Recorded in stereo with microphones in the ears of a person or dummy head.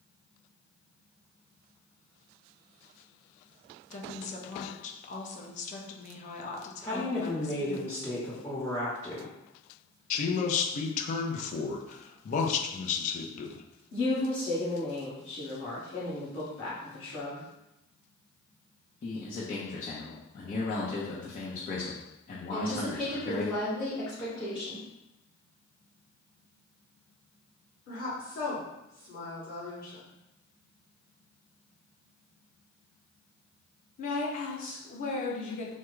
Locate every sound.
3.9 s a woman speaking: 45° left (ahead or behind), 0.7 m
6.8 s a woman speaking: 20° left (ahead or behind), 1.0 m
10.1 s a man speaking: 50° left (ahead or behind), 0.6 m
13.9 s a woman speaking: 60° left (ahead or behind), 1.2 m
19.0 s a man speaking: 50° left (ahead or behind), 0.7 m
22.5 s a woman speaking: 15° left (ahead or behind), 1.9 m
27.9 s a woman speaking: 45° left (ahead or behind), 1.8 m
34.0 s a woman speaking: 35° left (ahead or behind), 0.6 m